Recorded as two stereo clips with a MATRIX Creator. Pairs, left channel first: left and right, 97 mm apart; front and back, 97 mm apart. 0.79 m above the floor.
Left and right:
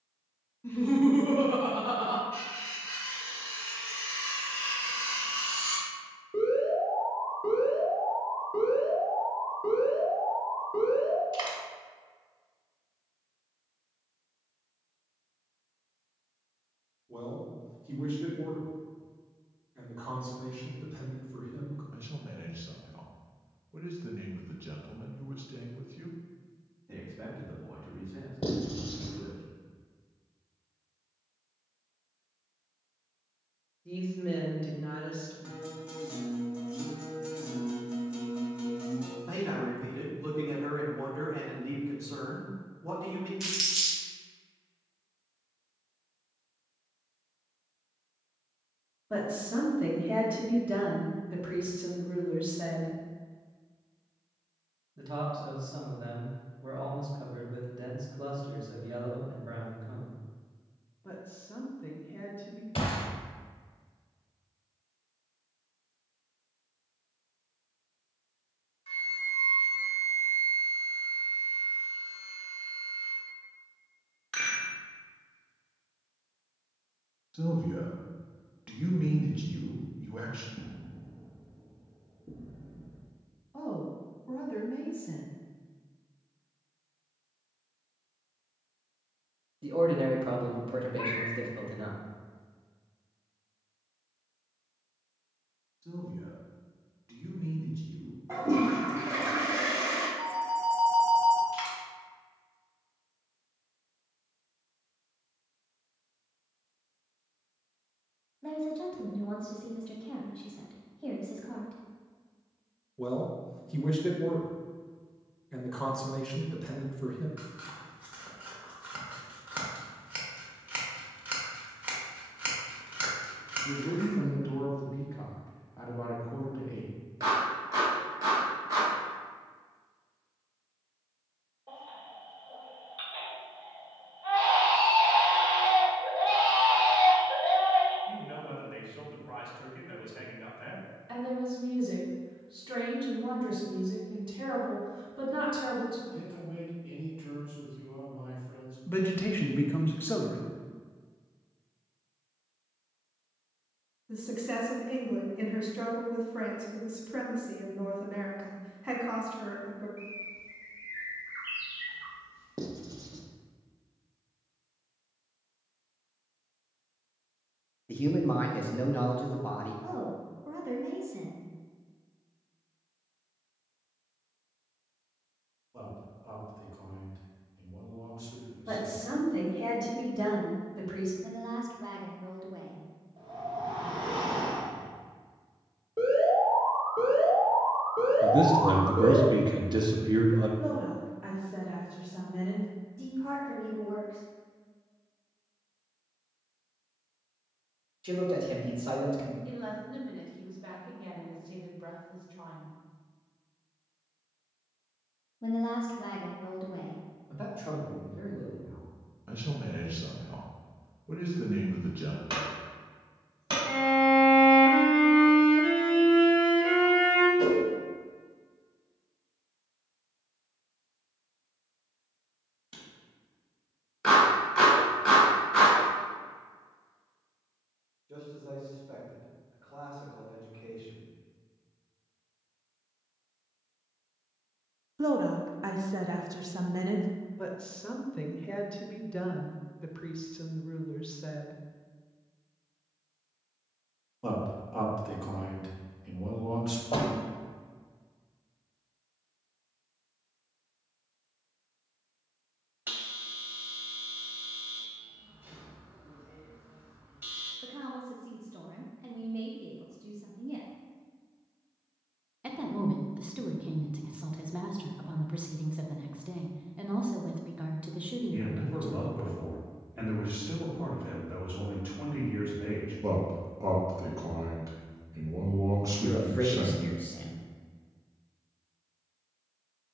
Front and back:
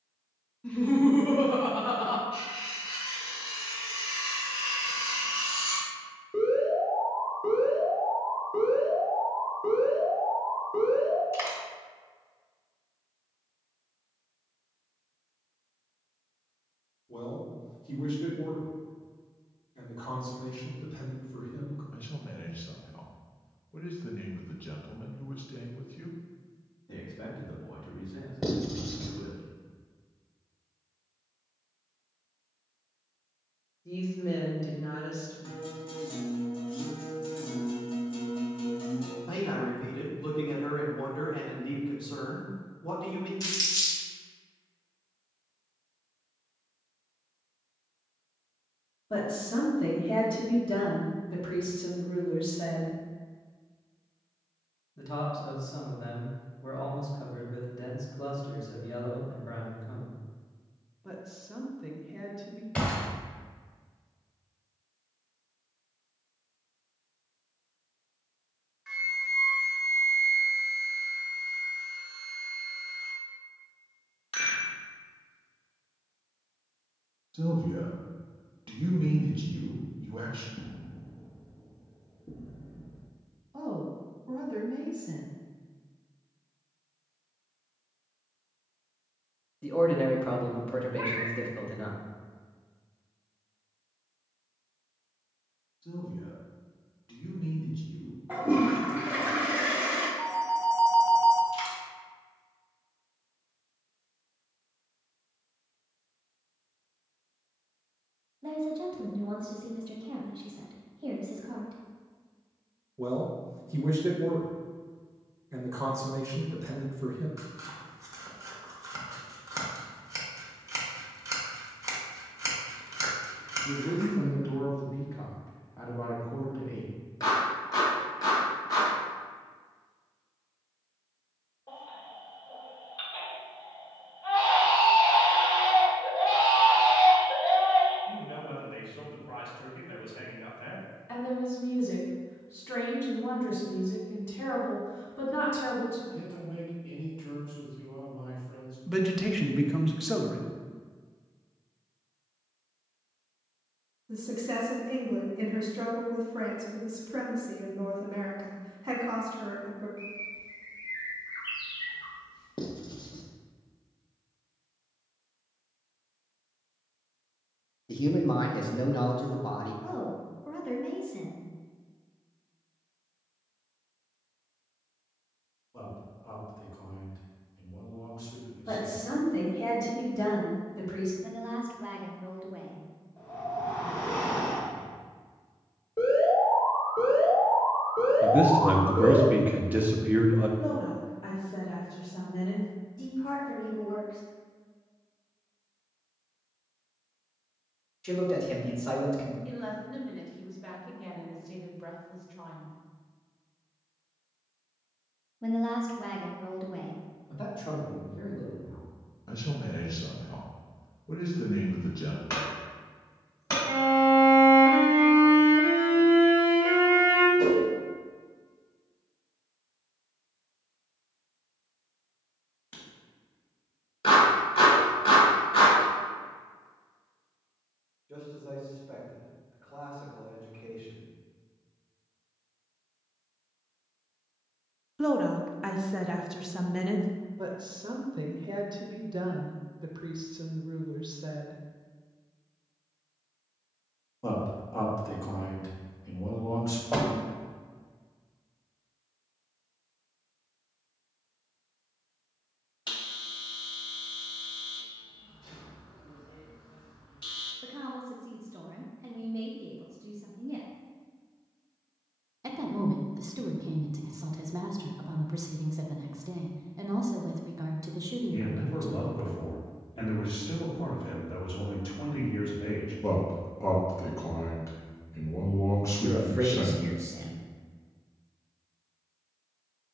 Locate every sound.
0.6 s laughter: 65° left, 0.8 m; by 2.2 s 60° right, 1.4 m
2.3 s cutlery clinking: 20° left, 1.3 m
6.3 s an alarm: 55° left, 1.4 m
11.3 s a dropped coin: 120° right, 0.9 m
17.1 s a man speaking: 20° right, 1.9 m
21.9 s a man speaking: 55° right, 0.6 m
26.9 s a man speaking: 30° right, 1.5 m
28.4 s writing: 90° left, 1.0 m
33.9 s a woman speaking: 20° left, 1.2 m
35.4 s a guitar: 15° right, 1.2 m
39.3 s a man speaking: 30° right, 1.4 m
43.4 s crumpling: 5° right, 1.2 m
49.1 s a woman speaking: 15° right, 1.5 m
55.0 s a man speaking: 50° right, 1.1 m
61.0 s a woman speaking: 100° left, 0.7 m
62.8 s a gunshot: 80° left, 0.9 m
68.9 s a flute: 95° left, 0.6 m
74.3 s a rattle: 5° left, 1.1 m
77.3 s a man speaking: 165° right, 0.8 m
80.6 s footsteps: 10° right, 0.8 m; by 83.0 s 40° right, 2 m
83.5 s a woman speaking: 155° left, 0.8 m
89.6 s a man speaking: 75° right, 0.8 m
90.9 s a cat meowing: 130° left, 0.6 m
95.8 s a man speaking: 35° right, 1.4 m
98.3 s a toilet flushing: 120° right, 1.1 m
100.2 s a phone ringing: 80° right, 0.5 m
101.5 s a dropped coin: 10° right, 1.3 m
108.4 s a woman speaking: 175° left, 0.8 m
113.0 s a man speaking: 170° left, 0.8 m
117.4 s scissors: 150° right, 0.8 m
123.7 s a man speaking: 40° left, 1.3 m
127.2 s a clap: 45° right, 1.3 m
131.7 s a baby crying: 50° right, 1.8 m
138.1 s a man speaking: 5° right, 1.9 m
141.1 s a woman speaking: 65° right, 1.7 m
146.1 s a man speaking: 20° right, 1.7 m
148.9 s a man speaking: 95° left, 0.6 m
154.1 s a woman speaking: 160° right, 1.1 m
160.0 s a bird: 25° right, 1.1 m
162.6 s writing: 40° right, 0.6 m
167.9 s a man speaking: 25° left, 0.7 m
169.8 s a woman speaking: 70° right, 0.8 m
175.7 s a man speaking: 45° right, 1.9 m
178.7 s a woman speaking: 50° right, 2.0 m
181.2 s a woman speaking: 115° right, 0.8 m
183.2 s a whoosh: 65° right, 1.3 m
186.0 s an alarm: 50° right, 1.7 m
188.2 s a man speaking: 115° right, 0.6 m
190.6 s a woman speaking: 15° right, 1.3 m
193.0 s a woman speaking: 35° right, 1.7 m
198.0 s a man speaking: 80° right, 1.1 m
199.4 s a woman speaking: 95° right, 1.2 m
205.4 s a woman speaking: 85° left, 0.6 m
207.3 s a man speaking: 20° right, 1.8 m
209.3 s a man speaking: 30° right, 0.8 m
212.3 s a clunk: 55° right, 1.8 m
213.7 s a violin: 155° left, 0.6 m
217.4 s a whoosh: 10° right, 1.1 m
222.7 s writing: 70° right, 1.5 m
224.0 s a clap: 5° left, 1.8 m
228.1 s a man speaking: 100° right, 1.3 m
235.0 s a woman speaking: 100° right, 0.5 m
237.4 s a woman speaking: 165° left, 0.6 m
244.2 s a man speaking: 10° right, 1.0 m
246.9 s a door slam: 100° left, 0.9 m
252.9 s a bell: 25° right, 1.1 m
257.6 s a woman speaking: 135° right, 0.5 m
262.4 s a woman speaking: 160° right, 0.5 m
268.3 s a man speaking: 20° right, 1.6 m
273.0 s a man speaking: 50° right, 0.6 m
276.0 s a man speaking: 145° left, 0.6 m